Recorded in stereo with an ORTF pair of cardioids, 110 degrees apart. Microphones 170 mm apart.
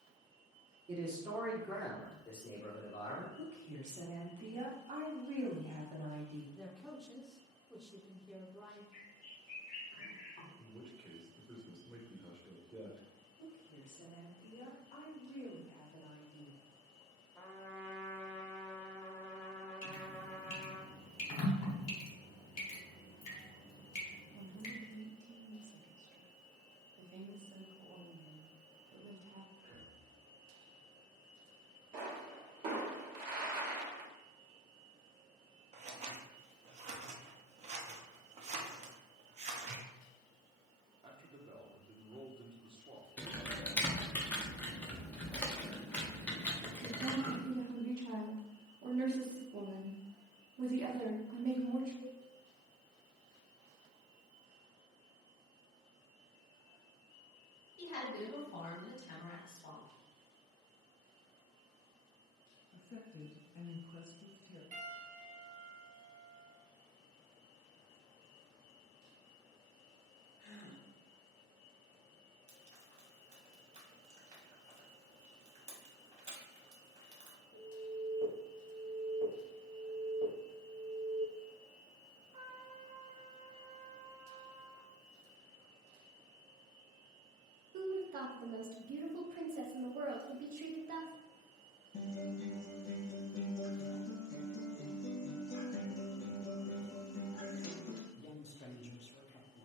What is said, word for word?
It is storied ground, this neighborhood of ours. Look here, said Anthea. I really have an idea. They're coaches, which you can hear right. In which case, the business might be hushed up yet. Look here, said Anthea. I really have an idea. With the other, I make more trade. He had a bit of a farm in the tamarack swamp. Affected and impressed with terror. The most beautiful princess in the world would be treated thus. Young strangers were kept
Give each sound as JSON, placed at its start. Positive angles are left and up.
{"t": 0.9, "sound": "a man speaking", "azimuth_deg": -30, "distance_m": 0.8}
{"t": 3.4, "sound": "a woman speaking", "azimuth_deg": -45, "distance_m": 1.3}
{"t": 6.5, "sound": "a man speaking", "azimuth_deg": 5, "distance_m": 0.8}
{"t": 8.9, "sound": "a bird", "azimuth_deg": 50, "distance_m": 0.9}
{"t": 10.6, "sound": "a man speaking", "azimuth_deg": -5, "distance_m": 0.9}
{"t": 13.4, "sound": "a woman speaking", "azimuth_deg": 50, "distance_m": 1.2}
{"t": 17.4, "sound": "a trumpet", "azimuth_deg": 10, "distance_m": 0.7}
{"t": 19.8, "sound": "dripping", "azimuth_deg": 50, "distance_m": 1.5}
{"t": 24.3, "sound": "a woman speaking", "azimuth_deg": -45, "distance_m": 0.8}
{"t": 29.6, "sound": "breathing", "azimuth_deg": -50, "distance_m": 0.6}
{"t": 31.9, "sound": "a pop", "azimuth_deg": -60, "distance_m": 1.1}
{"t": 35.7, "sound": "scissors", "azimuth_deg": -40, "distance_m": 0.7}
{"t": 41.0, "sound": "a man speaking", "azimuth_deg": -30, "distance_m": 0.8}
{"t": 43.2, "sound": "typing on a keyboard", "azimuth_deg": 10, "distance_m": 0.7}
{"t": 46.8, "sound": "a woman speaking", "azimuth_deg": -60, "distance_m": 1.1}
{"t": 52.0, "sound": "a cowbell", "azimuth_deg": -45, "distance_m": 1.2}
{"t": 57.8, "sound": "a woman speaking", "azimuth_deg": 55, "distance_m": 1.6}
{"t": 62.7, "sound": "a woman speaking", "azimuth_deg": 55, "distance_m": 1.6}
{"t": 64.7, "sound": "a piano", "azimuth_deg": -50, "distance_m": 1.0}
{"t": 70.4, "sound": "a gasp", "azimuth_deg": 50, "distance_m": 1.4}
{"t": 72.5, "sound": "frying", "azimuth_deg": -40, "distance_m": 1.3}
{"t": 77.5, "sound": "an alarm", "azimuth_deg": 45, "distance_m": 1.2}
{"t": 82.3, "sound": "a trumpet", "azimuth_deg": -40, "distance_m": 1.1}
{"t": 87.7, "sound": "a woman speaking", "azimuth_deg": -55, "distance_m": 0.7}
{"t": 91.9, "sound": "a guitar", "azimuth_deg": 60, "distance_m": 1.6}
{"t": 98.1, "sound": "a man speaking", "azimuth_deg": 40, "distance_m": 0.8}